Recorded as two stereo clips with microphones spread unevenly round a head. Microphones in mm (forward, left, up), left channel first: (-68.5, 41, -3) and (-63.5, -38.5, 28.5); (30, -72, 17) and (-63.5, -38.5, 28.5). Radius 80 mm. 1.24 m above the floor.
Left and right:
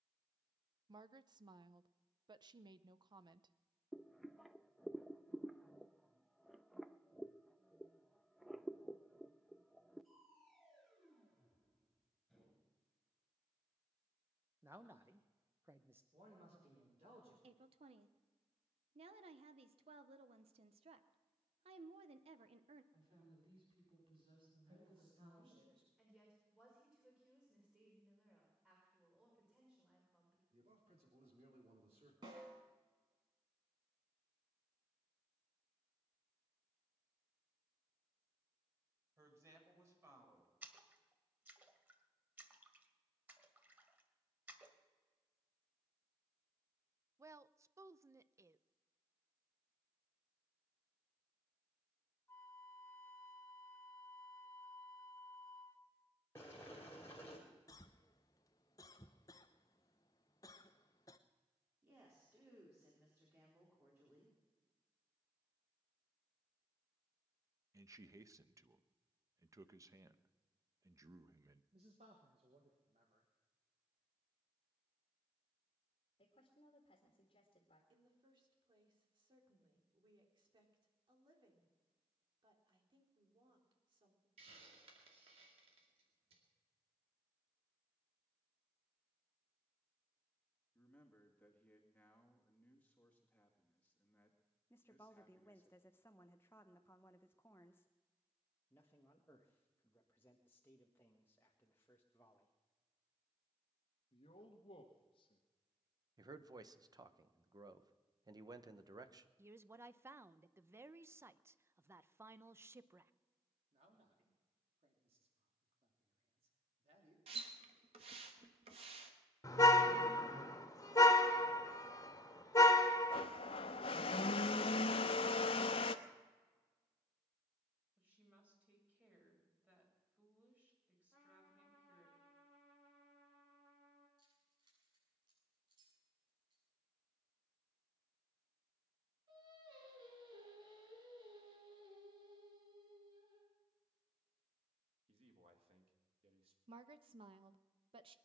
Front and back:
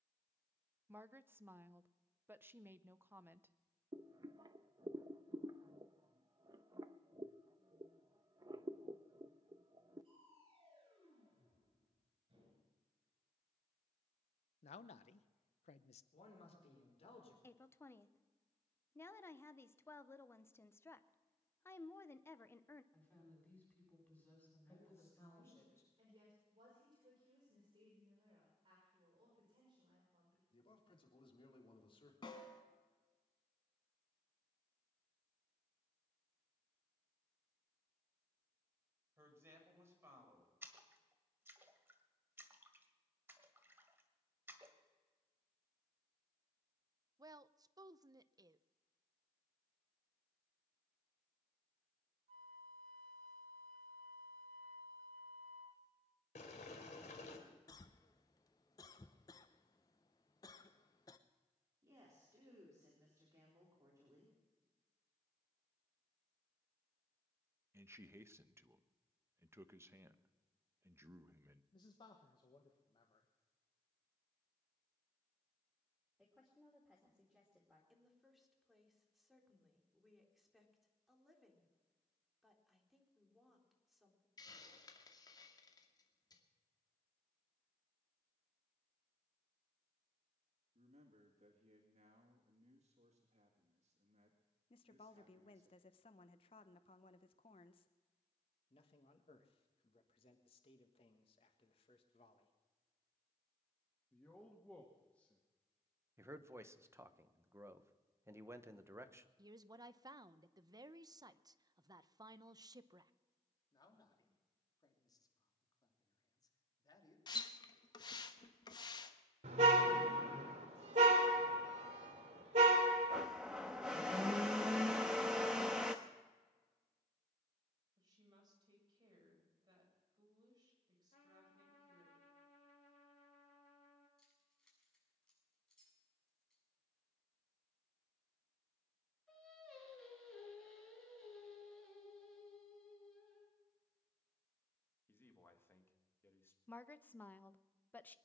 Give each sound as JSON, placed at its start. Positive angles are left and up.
{"t": 0.9, "sound": "a woman speaking", "azimuth_deg": -130, "distance_m": 0.7}
{"t": 3.9, "sound": "boiling", "azimuth_deg": -160, "distance_m": 0.6}
{"t": 10.0, "sound": "crushing", "azimuth_deg": -170, "distance_m": 7.5}
{"t": 14.6, "sound": "a man speaking", "azimuth_deg": -10, "distance_m": 0.7}
{"t": 16.1, "sound": "a man speaking", "azimuth_deg": -35, "distance_m": 5.0}
{"t": 17.4, "sound": "a woman speaking", "azimuth_deg": -80, "distance_m": 1.0}
{"t": 22.9, "sound": "a woman speaking", "azimuth_deg": -95, "distance_m": 8.5}
{"t": 24.6, "sound": "a woman speaking", "azimuth_deg": -85, "distance_m": 5.0}
{"t": 26.0, "sound": "a woman speaking", "azimuth_deg": -165, "distance_m": 5.5}
{"t": 30.5, "sound": "a man speaking", "azimuth_deg": -50, "distance_m": 3.5}
{"t": 32.2, "sound": "a snare drum", "azimuth_deg": -60, "distance_m": 3.0}
{"t": 39.2, "sound": "a woman speaking", "azimuth_deg": -135, "distance_m": 6.5}
{"t": 40.6, "sound": "a splash", "azimuth_deg": -140, "distance_m": 1.9}
{"t": 47.2, "sound": "a woman speaking", "azimuth_deg": -145, "distance_m": 0.7}
{"t": 52.3, "sound": "a flute", "azimuth_deg": 160, "distance_m": 2.0}
{"t": 56.4, "sound": "boiling", "azimuth_deg": 10, "distance_m": 2.5}
{"t": 57.7, "sound": "a cough", "azimuth_deg": 40, "distance_m": 0.8}
{"t": 61.8, "sound": "a woman speaking", "azimuth_deg": -145, "distance_m": 4.0}
{"t": 67.7, "sound": "a man speaking", "azimuth_deg": -135, "distance_m": 1.0}
{"t": 71.7, "sound": "a man speaking", "azimuth_deg": -55, "distance_m": 1.7}
{"t": 76.2, "sound": "a woman speaking", "azimuth_deg": 70, "distance_m": 2.0}
{"t": 77.9, "sound": "a woman speaking", "azimuth_deg": -110, "distance_m": 4.0}
{"t": 84.4, "sound": "a hiss", "azimuth_deg": -70, "distance_m": 2.5}
{"t": 90.8, "sound": "a man speaking", "azimuth_deg": 165, "distance_m": 2.0}
{"t": 94.7, "sound": "a woman speaking", "azimuth_deg": 25, "distance_m": 0.8}
{"t": 98.7, "sound": "a man speaking", "azimuth_deg": 20, "distance_m": 1.5}
{"t": 104.1, "sound": "a man speaking", "azimuth_deg": 65, "distance_m": 1.5}
{"t": 106.2, "sound": "a man speaking", "azimuth_deg": -135, "distance_m": 1.2}
{"t": 109.4, "sound": "a woman speaking", "azimuth_deg": -150, "distance_m": 0.8}
{"t": 113.7, "sound": "a man speaking", "azimuth_deg": -70, "distance_m": 3.0}
{"t": 117.3, "sound": "a splash", "azimuth_deg": -65, "distance_m": 1.4}
{"t": 119.4, "sound": "a car horn", "azimuth_deg": 150, "distance_m": 2.5}
{"t": 123.1, "sound": "a blender", "azimuth_deg": 85, "distance_m": 0.6}
{"t": 128.0, "sound": "a woman speaking", "azimuth_deg": -155, "distance_m": 7.0}
{"t": 131.1, "sound": "a trumpet", "azimuth_deg": 0, "distance_m": 3.0}
{"t": 134.2, "sound": "keys jangling", "azimuth_deg": -105, "distance_m": 7.5}
{"t": 139.3, "sound": "singing", "azimuth_deg": -110, "distance_m": 7.5}
{"t": 145.1, "sound": "a man speaking", "azimuth_deg": -85, "distance_m": 2.0}
{"t": 146.7, "sound": "a woman speaking", "azimuth_deg": -95, "distance_m": 0.9}